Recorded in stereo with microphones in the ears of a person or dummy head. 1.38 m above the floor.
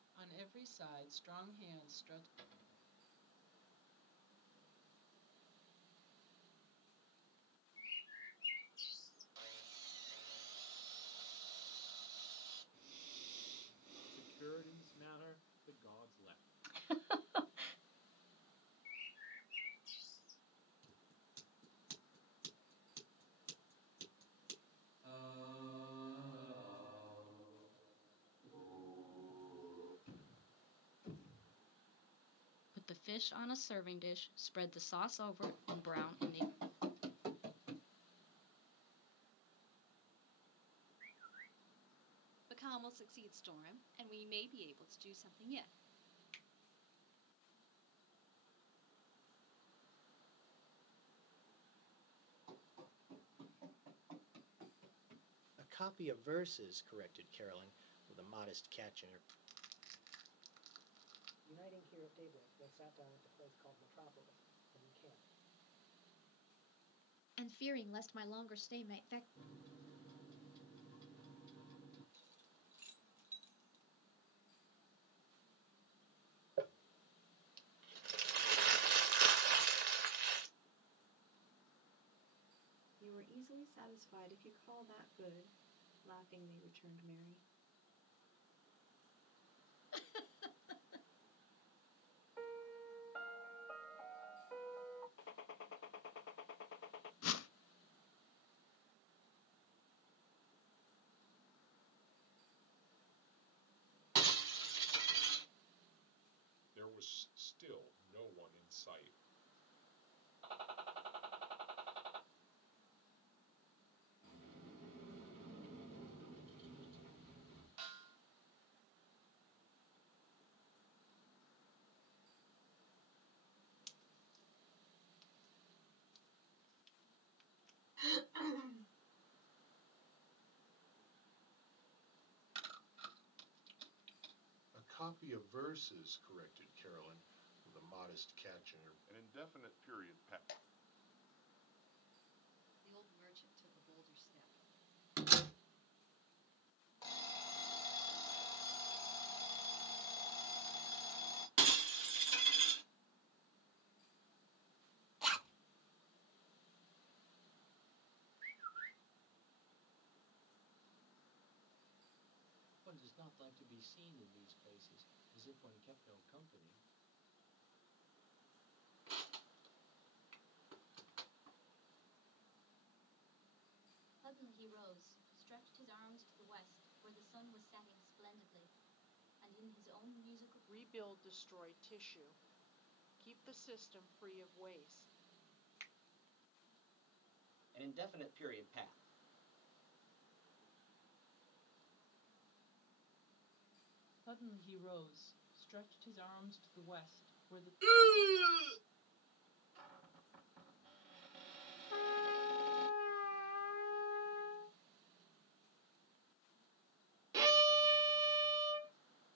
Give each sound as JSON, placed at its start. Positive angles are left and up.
{"t": 0.1, "sound": "a woman speaking", "side_deg": -70, "distance_m": 1.1}
{"t": 2.4, "sound": "a cupboard door", "side_deg": -45, "distance_m": 3.5}
{"t": 7.8, "sound": "a bird", "side_deg": 15, "distance_m": 0.9}
{"t": 9.3, "sound": "sawing", "side_deg": -30, "distance_m": 1.2}
{"t": 12.7, "sound": "breathing", "side_deg": -55, "distance_m": 2.0}
{"t": 14.1, "sound": "a man speaking", "side_deg": 70, "distance_m": 0.7}
{"t": 16.6, "sound": "a giggle", "side_deg": 0, "distance_m": 0.8}
{"t": 18.9, "sound": "a bird", "side_deg": 65, "distance_m": 1.4}
{"t": 20.8, "sound": "scissors", "side_deg": -20, "distance_m": 3.0}
{"t": 25.0, "sound": "singing", "side_deg": -25, "distance_m": 2.5}
{"t": 30.1, "sound": "a thud", "side_deg": 45, "distance_m": 1.3}
{"t": 32.7, "sound": "a woman speaking", "side_deg": 55, "distance_m": 0.6}
{"t": 35.4, "sound": "running footsteps", "side_deg": -45, "distance_m": 2.0}
{"t": 41.0, "sound": "a bird", "side_deg": -50, "distance_m": 1.7}
{"t": 42.5, "sound": "a woman speaking", "side_deg": -50, "distance_m": 0.6}
{"t": 46.3, "sound": "a finger snap", "side_deg": -5, "distance_m": 1.4}
{"t": 52.5, "sound": "running footsteps", "side_deg": -40, "distance_m": 2.0}
{"t": 55.6, "sound": "a man speaking", "side_deg": -30, "distance_m": 0.5}
{"t": 59.3, "sound": "crushing", "side_deg": -70, "distance_m": 0.9}
{"t": 61.5, "sound": "a man speaking", "side_deg": -50, "distance_m": 3.5}
{"t": 67.4, "sound": "a woman speaking", "side_deg": 50, "distance_m": 0.7}
{"t": 69.3, "sound": "a microwave", "side_deg": -30, "distance_m": 2.5}
{"t": 72.1, "sound": "keys jangling", "side_deg": -5, "distance_m": 0.7}
{"t": 76.6, "sound": "crumpling", "side_deg": -45, "distance_m": 0.6}
{"t": 83.0, "sound": "a woman speaking", "side_deg": -50, "distance_m": 3.0}
{"t": 89.9, "sound": "a giggle", "side_deg": 70, "distance_m": 0.8}
{"t": 92.4, "sound": "a piano", "side_deg": 10, "distance_m": 0.7}
{"t": 95.2, "sound": "a gunshot", "side_deg": 65, "distance_m": 0.5}
{"t": 97.2, "sound": "a whoosh", "side_deg": 75, "distance_m": 0.6}
{"t": 104.2, "sound": "breaking glass", "side_deg": -35, "distance_m": 4.0}
{"t": 106.8, "sound": "a man speaking", "side_deg": -50, "distance_m": 1.4}
{"t": 110.4, "sound": "a gunshot", "side_deg": -40, "distance_m": 3.5}
{"t": 114.2, "sound": "a sliding door", "side_deg": -50, "distance_m": 2.5}
{"t": 117.8, "sound": "a snare drum", "side_deg": -45, "distance_m": 2.5}
{"t": 123.9, "sound": "a pop", "side_deg": -5, "distance_m": 0.9}
{"t": 128.0, "sound": "throat clearing", "side_deg": -30, "distance_m": 3.0}
{"t": 132.6, "sound": "chewing", "side_deg": -40, "distance_m": 4.5}
{"t": 134.7, "sound": "a man speaking", "side_deg": -25, "distance_m": 1.9}
{"t": 139.1, "sound": "a man speaking", "side_deg": 5, "distance_m": 0.8}
{"t": 140.5, "sound": "dripping", "side_deg": 45, "distance_m": 0.6}
{"t": 142.8, "sound": "a woman speaking", "side_deg": -50, "distance_m": 2.5}
{"t": 145.2, "sound": "a door slam", "side_deg": -25, "distance_m": 3.0}
{"t": 147.0, "sound": "an alarm clock", "side_deg": 10, "distance_m": 1.1}
{"t": 151.6, "sound": "breaking glass", "side_deg": -40, "distance_m": 2.0}
{"t": 155.2, "sound": "a zipper", "side_deg": -10, "distance_m": 0.9}
{"t": 158.4, "sound": "a bird", "side_deg": -45, "distance_m": 1.2}
{"t": 162.8, "sound": "a man speaking", "side_deg": -45, "distance_m": 2.0}
{"t": 169.1, "sound": "crushing", "side_deg": -45, "distance_m": 2.0}
{"t": 174.2, "sound": "a woman speaking", "side_deg": -30, "distance_m": 3.0}
{"t": 180.7, "sound": "a woman speaking", "side_deg": 15, "distance_m": 0.7}
{"t": 185.8, "sound": "a finger snap", "side_deg": 0, "distance_m": 0.7}
{"t": 187.7, "sound": "a man speaking", "side_deg": -45, "distance_m": 2.0}
{"t": 194.3, "sound": "a woman speaking", "side_deg": 10, "distance_m": 1.1}
{"t": 197.8, "sound": "a scream", "side_deg": -45, "distance_m": 4.0}
{"t": 199.8, "sound": "a cupboard door", "side_deg": -50, "distance_m": 4.0}
{"t": 201.9, "sound": "a trumpet", "side_deg": 45, "distance_m": 1.2}
{"t": 207.3, "sound": "a violin", "side_deg": -25, "distance_m": 0.6}